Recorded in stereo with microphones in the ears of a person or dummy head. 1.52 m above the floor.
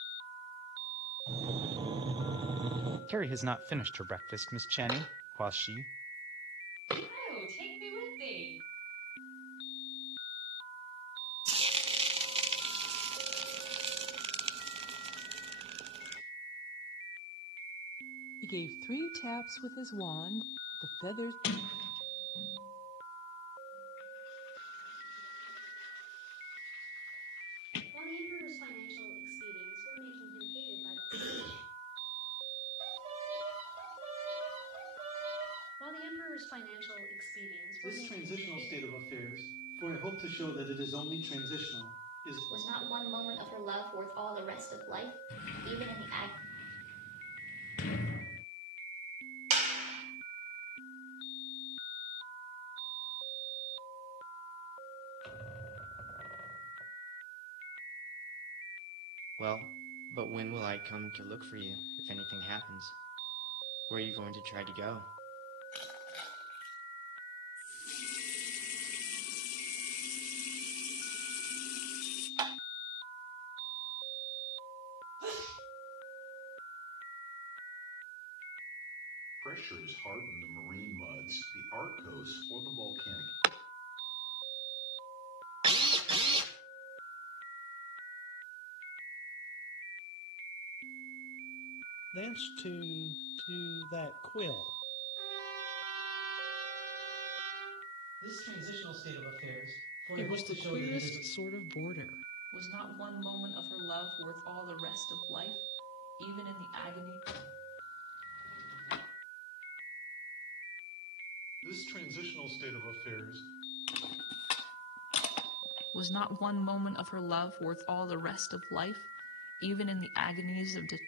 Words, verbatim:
Carrie has not finished her breakfast, Miss Channing, quoth she. Oh, take me with thee. He gave three taps with his wand, the feathers... While the Emperor's financial expedients were making him hated by the While the Emperor's financial expedients were This transitional state of affairs, for I hope to show that it is only transitional, is... Was not one moment of her love worth all the rest of life, even in the act... Well, but when will I come to look for you, if anything happens? Where are you going to try to go? Pressures harden the marine muds, the Arcos, or the volcanic. Thence to, to that quill. This transitional state of affairs, for it was the clearest sort of border. Was not one moment of her love worth all the rest of life, even in the agony? This transitional state of affairs was not one moment of her love worth all the rest of life, even in the agonies of de-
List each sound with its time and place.
1.3 s breathing: 25° right (ahead or behind), 1.4 m
3.1 s a man speaking: 5° right (ahead or behind), 0.5 m
4.9 s a clap: 20° right (ahead or behind), 7 m
7.1 s a woman speaking: 40° right (ahead or behind), 9.5 m
11.5 s frying: 25° right (ahead or behind), 0.6 m
18.4 s a woman speaking: 20° left (ahead or behind), 0.8 m
21.4 s a sliding door: 60° left (ahead or behind), 1.7 m
27.9 s a woman speaking: 55° right (ahead or behind), 6 m
31.1 s a cough: 65° right (ahead or behind), 6 m
32.8 s a violin: 35° right (ahead or behind), 4.5 m
35.8 s a woman speaking: 5° left (ahead or behind), 4 m
37.8 s a man speaking: 5° right (ahead or behind), 4.5 m
42.5 s a woman speaking: 40° right (ahead or behind), 5.5 m
45.3 s a sliding door: 40° left (ahead or behind), 0.6 m
49.5 s a clap: 40° right (ahead or behind), 6 m
55.2 s a squeak: centre (ahead or behind), 1.6 m
59.4 s a man speaking: 45° right (ahead or behind), 1.0 m
65.7 s crushing: 10° left (ahead or behind), 4 m
67.6 s a running tap: 45° left (ahead or behind), 1.1 m
72.4 s tapping: 20° right (ahead or behind), 0.7 m
75.2 s a sneeze: 90° right, 5 m
79.4 s a man speaking: 10° right (ahead or behind), 5.5 m
83.4 s a clap: 50° right (ahead or behind), 0.6 m
85.6 s a drill: 30° right (ahead or behind), 2 m
92.1 s a man speaking: 40° left (ahead or behind), 0.9 m
95.2 s a trumpet: 80° right, 6 m
98.2 s a man speaking: 70° right (ahead or behind), 6.5 m
100.2 s a woman speaking: 55° left (ahead or behind), 0.9 m
102.5 s a woman speaking: 70° right (ahead or behind), 3.5 m
107.3 s a drawer: 55° left (ahead or behind), 1.6 m
111.6 s a man speaking: 10° left (ahead or behind), 3.5 m
113.9 s crushing: 30° left (ahead or behind), 1.2 m
115.9 s a woman speaking: 65° left (ahead or behind), 0.7 m